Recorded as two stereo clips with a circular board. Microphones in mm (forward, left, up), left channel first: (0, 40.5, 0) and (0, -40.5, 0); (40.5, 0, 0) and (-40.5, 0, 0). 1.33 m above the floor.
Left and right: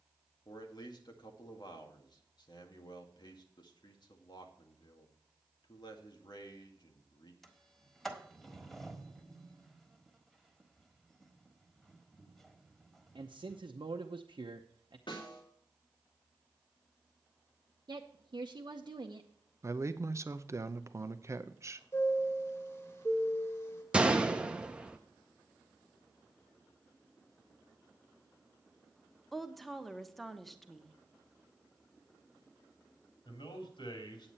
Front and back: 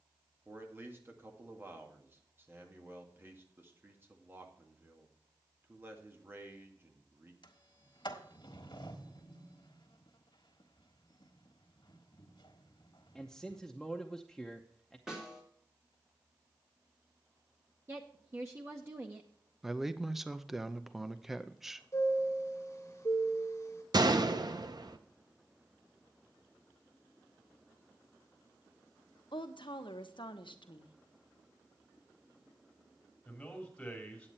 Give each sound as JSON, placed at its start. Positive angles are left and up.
{"t": 0.5, "sound": "a man speaking", "azimuth_deg": 115, "distance_m": 1.9}
{"t": 7.4, "sound": "a sliding door", "azimuth_deg": 0, "distance_m": 1.4}
{"t": 13.2, "sound": "a man speaking", "azimuth_deg": -85, "distance_m": 0.7}
{"t": 15.1, "sound": "a snare drum", "azimuth_deg": 95, "distance_m": 3.0}
{"t": 17.9, "sound": "a woman speaking", "azimuth_deg": -120, "distance_m": 0.8}
{"t": 19.6, "sound": "a man speaking", "azimuth_deg": -95, "distance_m": 0.5}
{"t": 21.9, "sound": "a chime", "azimuth_deg": 45, "distance_m": 1.8}
{"t": 23.9, "sound": "a gunshot", "azimuth_deg": -165, "distance_m": 0.8}
{"t": 29.3, "sound": "a woman speaking", "azimuth_deg": 0, "distance_m": 1.0}
{"t": 33.2, "sound": "a man speaking", "azimuth_deg": 80, "distance_m": 3.0}